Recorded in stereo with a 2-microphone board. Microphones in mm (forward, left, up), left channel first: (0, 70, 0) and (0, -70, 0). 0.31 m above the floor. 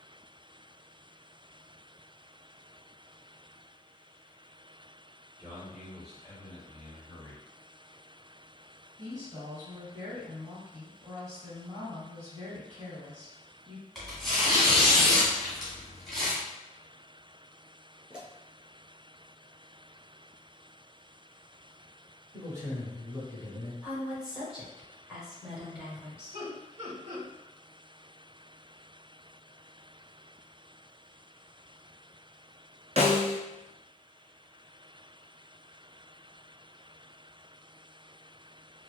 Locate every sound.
5.4 s a man speaking: 20° right (ahead or behind), 1.8 m; by 7.4 s 15° left (ahead or behind), 1.9 m
9.0 s a woman speaking: 25° right (ahead or behind), 1.9 m
13.9 s tearing paper: centre (ahead or behind), 1.7 m
18.1 s a pop: 5° right (ahead or behind), 1.4 m
22.3 s a man speaking: 20° right (ahead or behind), 1.1 m
23.8 s a woman speaking: 5° right (ahead or behind), 1.3 m
26.3 s laughter: 40° right (ahead or behind), 1.5 m
33.0 s a snare drum: 50° right (ahead or behind), 1.0 m